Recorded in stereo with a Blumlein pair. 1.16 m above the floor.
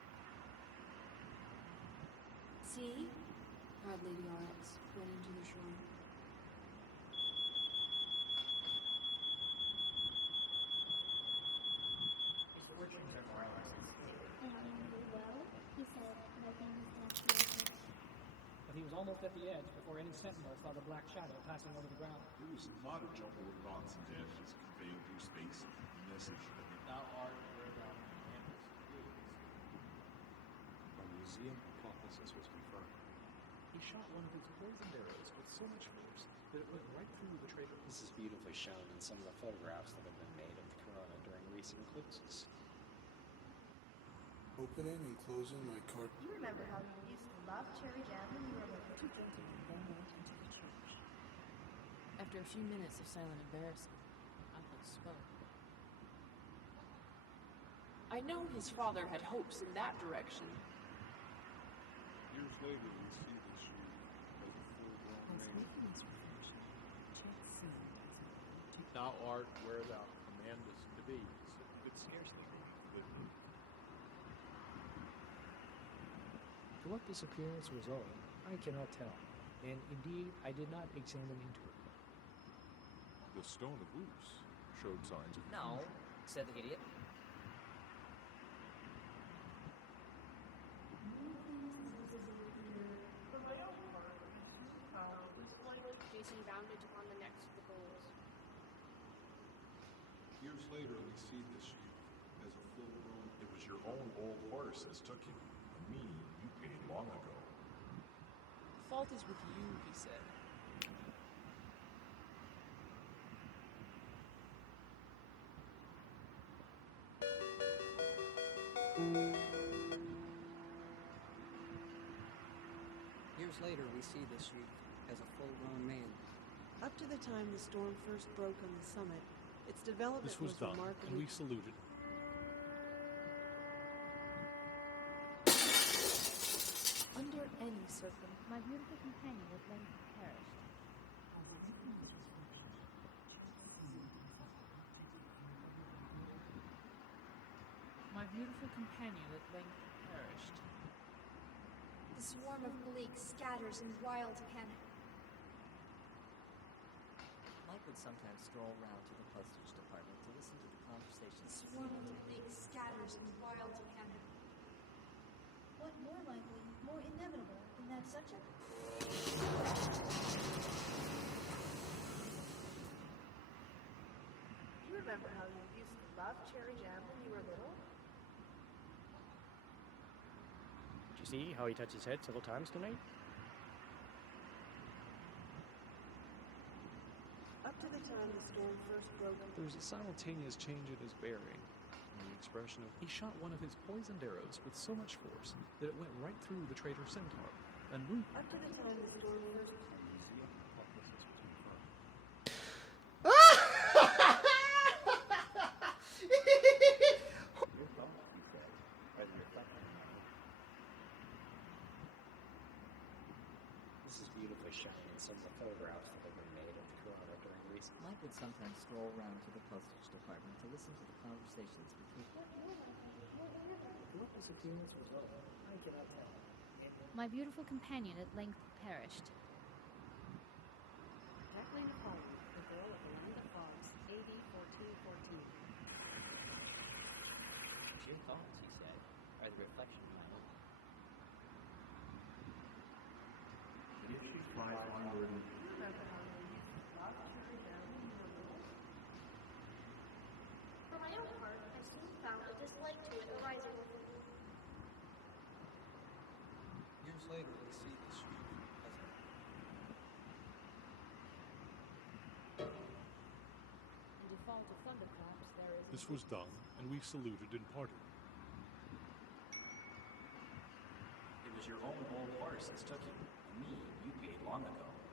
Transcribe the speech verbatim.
See? cried Lady Aurex, running to the shore. His fortunes are more or less at stake. And well, he said nothing was happening. But he was almost at the edge before any sentinel saw the black shadow passing over the ground. There was not a jumble of dots and dashes conveying through space a message that thou art whereabout the campus is. The museum hypothesis was confirmed. He shot one of his poisoned arrows with so much force that it went right through the traitor. This is beautifully shown in some of the photographs that have been made of the corona during recent eclipses. Opening and closing my card. You remember how you used to love cherry jam when you were little? Two gentlemen then went into the church. After a few minutes of silent embarrassment, Atlas spoke. I know his father had hopes in that direction. Years later, we see the shoe as a full-grown man. As making his reflection, Chet seemed as if thou art where thou commandest to be. So you could scarcely be with me. To what this appearance was owing, I cannot tell, and indeed I did not examine into it. The stone of Luz showed signs of... No, said the idiot. Jason bounded upon the necks of the bulls. Years later, we see this sheep as a full-grown... It was your own old horse as took him. Me, you paid long ago. The fault is with you, he said. Years later, we see this sheep as a full-grown man. Up to the time the storm first broke on the summit, its development this was, was done, remarkably... and we saluted. Under any circum, my beautiful companion was then perished. My beautiful companion at length perished. The swarm of bleak scatters in wild panic. Mike would sometimes stroll round to the postage department to listen to the conversations. The swarm of bleak scatters in wild panic. What more likely, more inevitable than that such a... You remember how you used to love cherry jam when you were little? Did you see how he touched his head several times tonight? Up to the time the storm first broke. There was a simultaneous change in his bearing. The expression of... He shot one of his poisoned arrows with so much force that it went right through the traitor centaur. And Ruth... Up to the time the storm first... This is beautifully shown in some of the photographs that have been made of the corona during recent... Mike would sometimes stroll around to the postage department to listen to the conversations between... What this appearance was of, I cannot tell. My beautiful companion at length perished. Kathleen Napoleon, the girl of Belinda Falls, A D fourteen fourteen. Your thoughts, he said, are the reflection of my own. If she flies onward... Remember how you used to love to her down when you were little? For my own part, I've soon found a dislike to it arising with it. Years later, we see this sheep as a... In default of thunderclaps, there is... This was done, and we saluted and parted. It was your own old horse that took you. Me, you paid long ago.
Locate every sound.
2.6 s a woman speaking: 10° right, 3 m
7.1 s an alarm: 10° left, 1.8 m
12.5 s a man speaking: 55° left, 6 m
14.4 s a woman speaking: 45° left, 3 m
16.8 s a crack: 45° right, 0.9 m
18.7 s a man speaking: 10° right, 2.0 m
22.4 s a man speaking: 5° right, 7.5 m
26.9 s a man speaking: 5° right, 7.5 m
31.0 s a man speaking: 25° left, 3 m
33.7 s a man speaking: 55° right, 2 m
37.9 s a man speaking: straight ahead, 2 m
44.6 s keys jangling: 25° right, 1.0 m
46.2 s a woman speaking: 15° right, 5 m
48.9 s a woman speaking: 60° right, 1.6 m
52.2 s a woman speaking: 35° left, 1.2 m
58.1 s a woman speaking: 5° right, 3 m
62.3 s a man speaking: 55° left, 1.5 m
65.3 s a woman speaking: 65° left, 1.1 m
68.9 s a man speaking: 40° left, 0.8 m
71.7 s a man speaking: 70° right, 1.1 m
76.8 s a man speaking: straight ahead, 1.2 m
83.3 s a man speaking: 40° left, 0.6 m
85.5 s a man speaking: 10° left, 1.8 m
91.0 s a woman speaking: 40° left, 7 m
93.3 s a woman speaking: 60° left, 6 m
96.1 s a woman speaking: 30° left, 3 m
100.4 s a man speaking: 5° right, 9 m
103.4 s a man speaking: 5° left, 5 m
108.8 s a woman speaking: 35° right, 0.7 m
110.8 s a finger snap: 45° left, 0.6 m
117.2 s a ringtone: 60° left, 0.6 m
119.0 s a piano: 5° right, 4 m
123.4 s a man speaking: 40° right, 0.8 m
126.8 s a woman speaking: 40° right, 1.0 m
130.2 s a man speaking: 15° left, 0.8 m
131.9 s a flute: 70° left, 4.5 m
135.5 s breaking glass: 30° left, 2.5 m
137.2 s a woman speaking: 5° left, 2.5 m
138.5 s a woman speaking: 20° left, 0.5 m
141.3 s a woman speaking: 65° left, 6.5 m
148.1 s a woman speaking: straight ahead, 1.6 m
152.2 s a woman speaking: 10° right, 3.5 m
157.6 s a man speaking: 40° left, 1.1 m
161.4 s a woman speaking: 30° left, 9 m
165.8 s a woman speaking: 5° right, 5 m
168.6 s an explosion: 20° left, 9 m
174.8 s a woman speaking: 35° right, 4 m
181.1 s a man speaking: 25° right, 0.5 m
187.6 s a woman speaking: 65° right, 2.5 m
189.6 s a man speaking: straight ahead, 0.8 m
193.0 s a man speaking: 5° right, 1.0 m
198.3 s a woman speaking: 60° left, 5 m
199.9 s a man speaking: 65° left, 1.3 m
202.5 s laughter: 5° right, 0.6 m
207.7 s a man speaking: 60° right, 1.7 m
214.0 s a man speaking: 50° right, 2.5 m
218.0 s a man speaking: straight ahead, 1.9 m
222.3 s a woman speaking: 60° left, 4 m
224.1 s a man speaking: 60° left, 2.5 m
227.1 s a woman speaking: 10° right, 0.6 m
231.5 s a woman speaking: 60° left, 1.5 m
235.9 s a running tap: 70° left, 5 m
238.1 s a man speaking: 70° right, 1.0 m
244.0 s a man speaking: 55° left, 8.5 m
245.5 s a woman speaking: 50° left, 8 m
250.9 s a woman speaking: 45° left, 5 m
257.0 s a man speaking: 20° left, 5 m
262.6 s a piano: 25° left, 3 m
264.2 s a woman speaking: 65° left, 0.6 m
265.9 s a man speaking: 10° right, 0.6 m
269.5 s a chime: 30° right, 3.5 m
271.4 s a man speaking: 10° right, 9 m